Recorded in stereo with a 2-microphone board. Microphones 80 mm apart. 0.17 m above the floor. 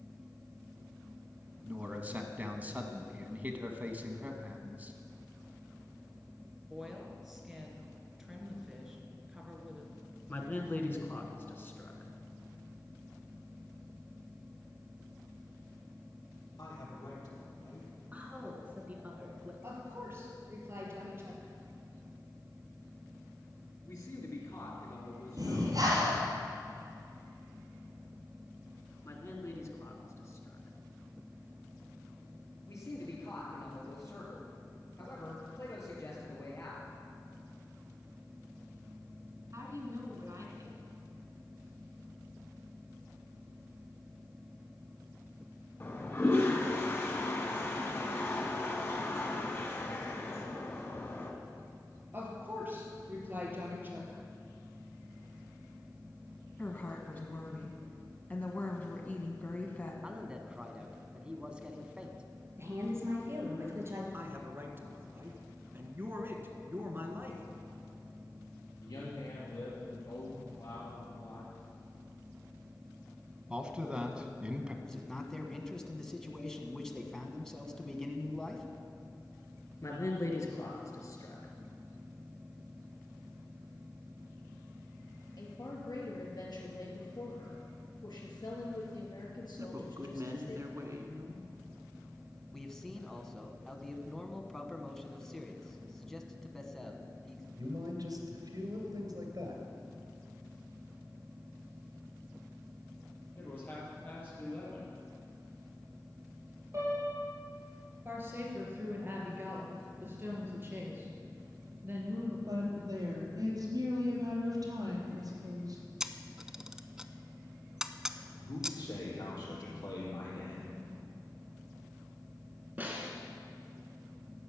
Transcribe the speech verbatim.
Nora sat down suddenly and hid her face in her hands. Boil, skin, trim the fish, cover with a... My landlady's clock has just struck. I have a right to complain. Oh, said the other. Of course, replied Johnny. We seem to be caught in all of this. My landlady's clock has just struck. We seem to be caught in a little circle. However, Plato suggested a way out. How do you know what I do? Of course, replied Johnny Chuck. Her heart was worried, and the worms were eating very fast. Alan then cried out that he was getting faint. The hand is my gill with which I... I have a right to my life, and you're it. You're my life. The young man lived in old cloud of water. After that, in Paris. Is it not their interest in the situation in which they found themselves to begin a new life? My landlady's clock has just struck. A far greater adventure lay before her, for she fell in with the American soldiers. Good men in their way. We have seen also how the abnormal proper motion of Sirius suggested to Bessel. You mind just a few little things like that? It was half past eleven. Far safer through an abbey gallop, the stones of chase. Then move. But there, it's merely a matter of time, I suppose. Who could say how such a play might end?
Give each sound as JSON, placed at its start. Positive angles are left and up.
{"t": 1.6, "sound": "a man speaking", "side_deg": -20, "distance_m": 1.0}
{"t": 6.7, "sound": "a woman speaking", "side_deg": -5, "distance_m": 2.0}
{"t": 10.3, "sound": "a man speaking", "side_deg": 30, "distance_m": 1.7}
{"t": 16.6, "sound": "a man speaking", "side_deg": 65, "distance_m": 4.0}
{"t": 18.1, "sound": "a woman speaking", "side_deg": -20, "distance_m": 1.6}
{"t": 19.6, "sound": "a woman speaking", "side_deg": -30, "distance_m": 4.0}
{"t": 23.9, "sound": "a man speaking", "side_deg": 55, "distance_m": 2.5}
{"t": 25.4, "sound": "breathing", "side_deg": -55, "distance_m": 3.0}
{"t": 29.0, "sound": "a man speaking", "side_deg": 40, "distance_m": 2.0}
{"t": 32.7, "sound": "a man speaking", "side_deg": 40, "distance_m": 3.5}
{"t": 39.5, "sound": "a woman speaking", "side_deg": -45, "distance_m": 2.0}
{"t": 45.8, "sound": "a toilet flushing", "side_deg": 35, "distance_m": 1.7}
{"t": 52.1, "sound": "a woman speaking", "side_deg": -25, "distance_m": 3.5}
{"t": 56.6, "sound": "a woman speaking", "side_deg": 25, "distance_m": 1.1}
{"t": 60.0, "sound": "a man speaking", "side_deg": -15, "distance_m": 1.1}
{"t": 62.6, "sound": "a woman speaking", "side_deg": -35, "distance_m": 3.0}
{"t": 64.1, "sound": "a man speaking", "side_deg": -30, "distance_m": 1.7}
{"t": 68.8, "sound": "a man speaking", "side_deg": 65, "distance_m": 4.0}
{"t": 73.5, "sound": "a man speaking", "side_deg": -10, "distance_m": 1.1}
{"t": 74.8, "sound": "a man speaking", "side_deg": 10, "distance_m": 1.2}
{"t": 79.8, "sound": "a man speaking", "side_deg": 50, "distance_m": 3.0}
{"t": 85.4, "sound": "a woman speaking", "side_deg": 70, "distance_m": 3.5}
{"t": 89.6, "sound": "a woman speaking", "side_deg": -45, "distance_m": 1.4}
{"t": 92.5, "sound": "a man speaking", "side_deg": 10, "distance_m": 1.1}
{"t": 97.6, "sound": "a man speaking", "side_deg": -60, "distance_m": 2.5}
{"t": 103.3, "sound": "a man speaking", "side_deg": 30, "distance_m": 5.0}
{"t": 106.7, "sound": "a piano", "side_deg": -40, "distance_m": 4.5}
{"t": 108.0, "sound": "a woman speaking", "side_deg": -25, "distance_m": 3.5}
{"t": 112.5, "sound": "a woman speaking", "side_deg": -60, "distance_m": 3.5}
{"t": 116.0, "sound": "a camera shutter", "side_deg": -5, "distance_m": 0.5}
{"t": 118.3, "sound": "a man speaking", "side_deg": 75, "distance_m": 4.0}
{"t": 122.8, "sound": "a snare drum", "side_deg": -20, "distance_m": 2.0}